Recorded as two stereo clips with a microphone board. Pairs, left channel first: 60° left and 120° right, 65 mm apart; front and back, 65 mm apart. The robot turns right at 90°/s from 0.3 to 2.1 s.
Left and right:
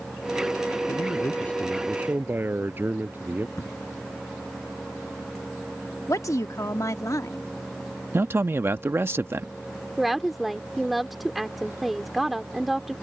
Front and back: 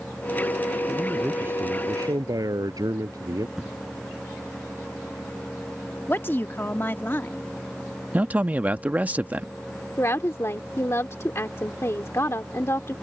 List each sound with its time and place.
0.9 s a man speaking: 75° left; by 3.5 s 175° right
3.6 s an explosion: 100° left
6.1 s a woman speaking: 45° left
8.1 s a man speaking: 130° right
10.0 s a woman speaking: 35° right